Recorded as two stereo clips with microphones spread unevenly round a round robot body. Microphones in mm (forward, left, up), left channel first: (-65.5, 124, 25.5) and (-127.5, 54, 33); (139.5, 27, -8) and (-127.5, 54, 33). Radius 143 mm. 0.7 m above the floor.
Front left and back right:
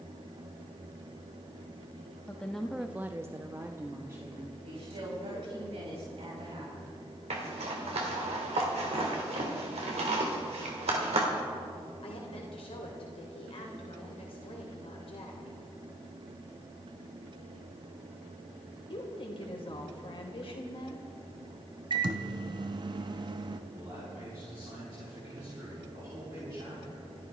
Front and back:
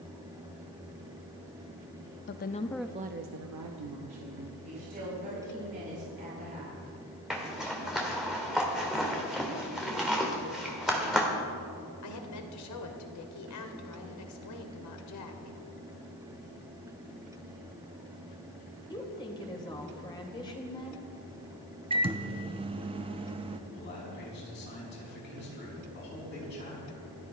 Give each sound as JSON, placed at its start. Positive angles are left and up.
{"t": 2.3, "sound": "a woman speaking", "azimuth_deg": -25, "distance_m": 0.9}
{"t": 4.6, "sound": "a woman speaking", "azimuth_deg": -120, "distance_m": 5.5}
{"t": 7.3, "sound": "a zipper", "azimuth_deg": -95, "distance_m": 1.5}
{"t": 12.0, "sound": "a woman speaking", "azimuth_deg": 15, "distance_m": 2.0}
{"t": 18.9, "sound": "a woman speaking", "azimuth_deg": 70, "distance_m": 3.0}
{"t": 21.9, "sound": "a microwave", "azimuth_deg": -110, "distance_m": 0.5}
{"t": 23.7, "sound": "a man speaking", "azimuth_deg": -60, "distance_m": 5.5}